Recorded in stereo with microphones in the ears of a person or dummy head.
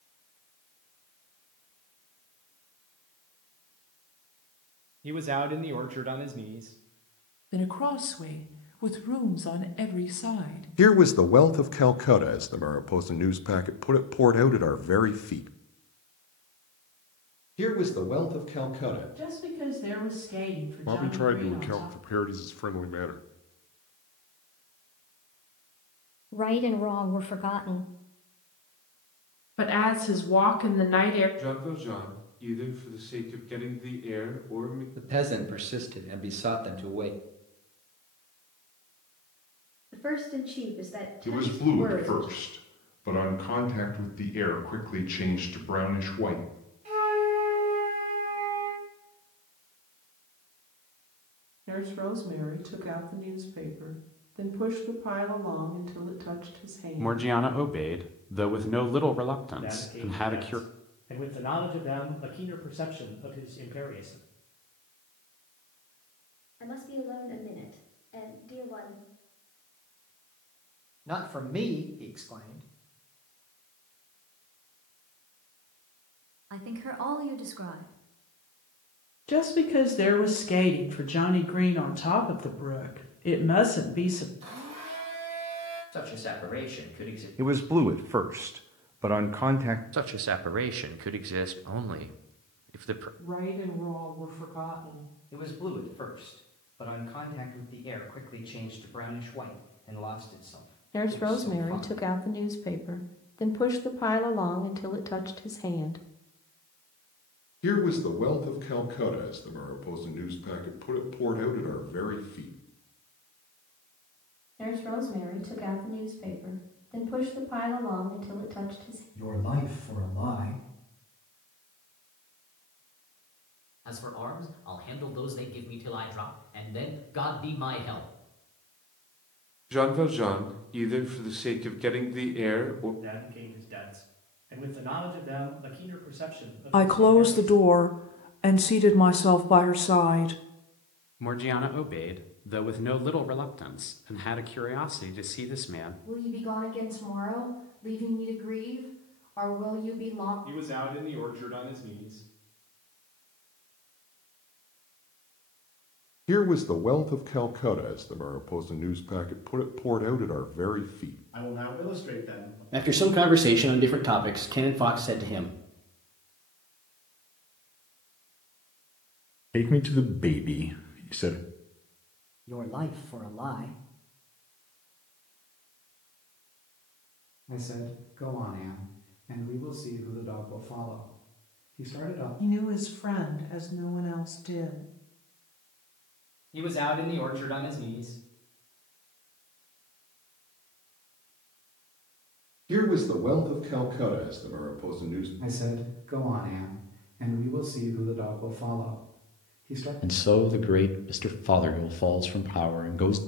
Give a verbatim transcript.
He was out in the orchard on his knees. In a crossway with rooms on every side. Here was the wealth of Calcutta, as the Mariposa Newspacket put it, poured out at our very feet. Here was the wealth of Calcutta. Just because there was skating for Bobby tried to account for Paradis's friendly manner. Right and wrong were forgotten. But as his walk in the night air, Jean Valjean, either for the sake of getting the air or... The peasant persisted and besought them to wait. The first and chief is that... It was blue at first, but on contact with the air quickly changed to brownish white. Nurse Rosemary took out the newspaper, then pushed the pile along until it touched his hand. Morgiana obeyed, though with no little reluctance, and had a cure... and with the knowledge of them, a keener perception of his imperiousness. I must be alone a minute, and dear one... Not from me, he exclaimed. I think her all you describe. Just because there was skating for Johnny Green on top of the brook, it mustn't be so... Such a separation could exist... It was blue at first, but on contact... Such a separation could exist only if the... Right and wrong were forgotten. It was blue at first, but on contact with the air quickly changed to brownish white and lost itself. Nurse it Rosemary so took out the newspaper, then pushed the pile along until it touched his hand. Here was the wealth of Calcutta, as the Mariposa Newspacket put it, poured out at our very feet. Nurse Rosemary took out the newspaper, then pushed the pile along until it touched his hand. Your life for a lie. As for arms, I'll handle those they give me till I drop, and then God be my help. Jean Valjean, either for the sake of getting the air or... Then came his debts, and with the knowledge of them, a keener perception of... I closed the door and seated myself by her side. Morgiana obeyed, though with no little reluctance, and had a curiosity to see this man. Will you be gone again tomorrow, leaving me to grieve, or will you be long... He was out in the orchard on his knees. Here was the wealth of Calcutta, as the Mariposa Newspacket put it, poured out at our very feet. I will now illustrate them. After some conversation on different topics, Canon Fox said to him, Take me to the baby, he said. Your life for a lie. I said, Go on, Anne, and we will see who the dog will follow. He started up. He knew his friend as no one else did. He was out in the orchard on his knees. Here was the wealth of Calcutta, as the Mariposa News... I said, Go on, Anne, and we will see who the dog will follow. He started... And so the great Mister Fothergill falls from power and goes...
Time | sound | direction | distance
5.0 | a man speaking | 30° right (ahead or behind) | 0.8 m
7.5 | a woman speaking | 70° left (ahead or behind) | 0.9 m
10.8 | a man speaking | 75° left (ahead or behind) | 0.5 m
17.6 | a man speaking | 30° left (ahead or behind) | 1.3 m
19.1 | a woman speaking | 5° right (ahead or behind) | 3 m
20.9 | a man speaking | 70° left (ahead or behind) | 0.7 m
26.3 | a woman speaking | 30° left (ahead or behind) | 0.6 m
29.6 | a woman speaking | 65° left (ahead or behind) | 1.5 m
31.4 | a man speaking | centre (ahead or behind) | 2 m
35.0 | a man speaking | 40° right (ahead or behind) | 0.9 m
39.9 | a woman speaking | 10° right (ahead or behind) | 2.5 m
41.2 | a man speaking | 40° left (ahead or behind) | 1.8 m
46.9 | a flute | 30° right (ahead or behind) | 1.8 m
51.7 | a woman speaking | 60° right (ahead or behind) | 1.8 m
57.0 | a man speaking | 5° left (ahead or behind) | 0.6 m
59.6 | a man speaking | 30° left (ahead or behind) | 1.2 m
66.6 | a woman speaking | 50° left (ahead or behind) | 2.5 m
71.1 | a man speaking | 5° right (ahead or behind) | 1.1 m
76.5 | a woman speaking | 65° right (ahead or behind) | 1.1 m
79.3 | a woman speaking | 35° left (ahead or behind) | 1.1 m
84.4 | a blender | 35° right (ahead or behind) | 2.5 m
85.9 | a man speaking | 45° left (ahead or behind) | 2 m
87.4 | a man speaking | 10° right (ahead or behind) | 0.5 m
89.9 | a man speaking | 75° right (ahead or behind) | 0.6 m
93.2 | a woman speaking | 10° left (ahead or behind) | 2.5 m
95.3 | a man speaking | 20° left (ahead or behind) | 1.9 m
100.9 | a woman speaking | 20° left (ahead or behind) | 0.8 m
107.6 | a man speaking | 55° left (ahead or behind) | 1.6 m
114.6 | a woman speaking | 5° left (ahead or behind) | 3 m
119.2 | a man speaking | 40° left (ahead or behind) | 3.5 m
123.8 | a man speaking | 85° left | 2.0 m
129.7 | a man speaking | 5° right (ahead or behind) | 0.9 m
133.0 | a man speaking | 45° right (ahead or behind) | 2 m
136.7 | a woman speaking | 30° left (ahead or behind) | 0.6 m
141.2 | a man speaking | 60° left (ahead or behind) | 0.7 m
146.1 | a woman speaking | 20° left (ahead or behind) | 2 m
150.4 | a man speaking | 25° right (ahead or behind) | 3 m
156.3 | a man speaking | 20° left (ahead or behind) | 0.5 m
161.3 | a man speaking | 50° left (ahead or behind) | 2.5 m
162.7 | a man speaking | 20° right (ahead or behind) | 1.0 m
169.5 | a man speaking | 10° left (ahead or behind) | 0.6 m
172.5 | a man speaking | 5° right (ahead or behind) | 0.9 m
177.5 | a man speaking | 30° left (ahead or behind) | 1.6 m
182.4 | a woman speaking | 60° left (ahead or behind) | 1.5 m
186.5 | a man speaking | 20° left (ahead or behind) | 2.5 m
192.7 | a man speaking | 25° right (ahead or behind) | 2.5 m
195.4 | a man speaking | 35° right (ahead or behind) | 2.5 m
200.0 | a man speaking | 40° left (ahead or behind) | 0.9 m